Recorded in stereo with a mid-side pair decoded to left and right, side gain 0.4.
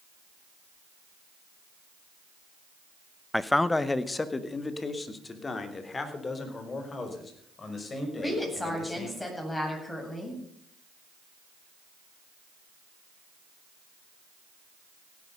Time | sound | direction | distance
3.3 | a man speaking | 10° left | 0.9 m
8.2 | a woman speaking | 20° left | 8 m